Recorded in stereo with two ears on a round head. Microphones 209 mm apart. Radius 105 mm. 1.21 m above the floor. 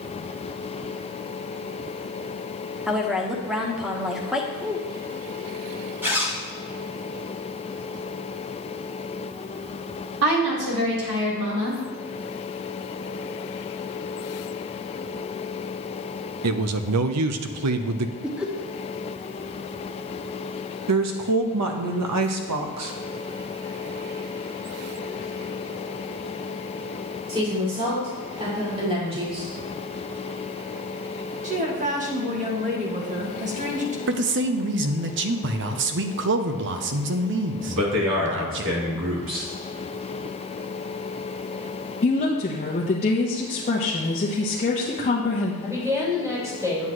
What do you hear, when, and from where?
2.9 s a woman speaking: 5° right (ahead or behind), 1.2 m
6.0 s a zipper: 10° right (ahead or behind), 2.5 m
10.2 s a woman speaking: 75° right (ahead or behind), 4 m
16.4 s a man speaking: 70° right (ahead or behind), 0.7 m
18.2 s laughter: 5° right (ahead or behind), 1.2 m
20.9 s a woman speaking: 80° right, 1.1 m
27.3 s a woman speaking: 25° right (ahead or behind), 3 m
31.4 s a woman speaking: 35° right (ahead or behind), 1.7 m
34.1 s a man speaking: 55° right (ahead or behind), 0.8 m
37.6 s a man speaking: 60° right (ahead or behind), 3 m
42.0 s a woman speaking: 30° left (ahead or behind), 1.0 m
45.6 s a woman speaking: 15° right (ahead or behind), 4.5 m